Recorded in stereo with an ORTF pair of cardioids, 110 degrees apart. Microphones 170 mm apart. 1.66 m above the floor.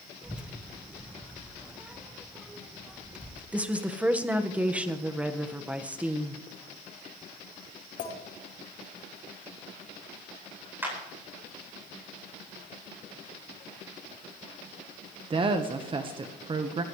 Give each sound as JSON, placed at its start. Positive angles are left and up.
{"t": 0.2, "sound": "a child speaking", "azimuth_deg": -5, "distance_m": 1.3}
{"t": 3.5, "sound": "a woman speaking", "azimuth_deg": -10, "distance_m": 1.5}
{"t": 8.0, "sound": "a clink", "azimuth_deg": 50, "distance_m": 5.0}
{"t": 10.8, "sound": "a clap", "azimuth_deg": -10, "distance_m": 10.0}
{"t": 15.3, "sound": "a woman speaking", "azimuth_deg": -30, "distance_m": 1.2}